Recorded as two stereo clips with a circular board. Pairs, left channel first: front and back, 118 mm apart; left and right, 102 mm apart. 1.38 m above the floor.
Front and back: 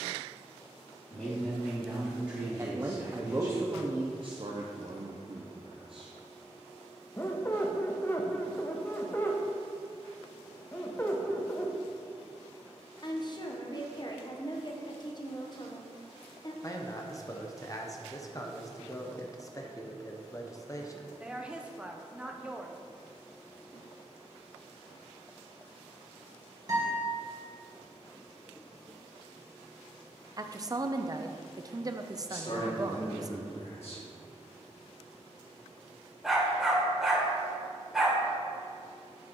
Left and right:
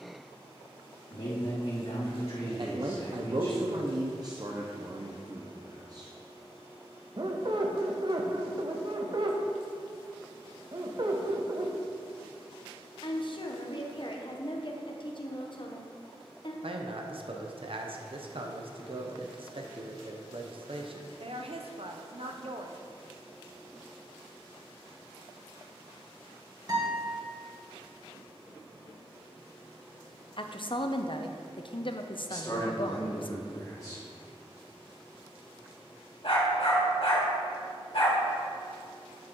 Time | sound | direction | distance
1.1 | a man speaking | 75° left | 2.5 m
2.6 | a man speaking | 115° right | 0.6 m
4.2 | a man speaking | 140° right | 0.6 m
7.2 | a squeak | 65° right | 0.7 m
13.0 | a woman speaking | 50° left | 1.0 m
16.6 | a man speaking | 60° right | 0.7 m
21.2 | a woman speaking | 100° right | 0.7 m
26.7 | a guitar | 130° right | 1.9 m
30.4 | a woman speaking | 120° left | 0.5 m
32.3 | a man speaking | 35° left | 2.5 m
36.2 | a dog barking | 95° left | 2 m